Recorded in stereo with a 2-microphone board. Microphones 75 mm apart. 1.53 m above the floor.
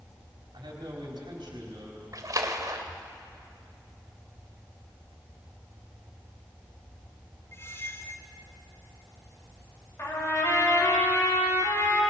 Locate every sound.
0.5 s a man speaking: 85° right, 4.5 m
2.1 s a splash: 50° right (ahead or behind), 1.8 m
7.5 s a squeak: 35° left (ahead or behind), 1.7 m
10.0 s a trumpet: 35° left (ahead or behind), 8 m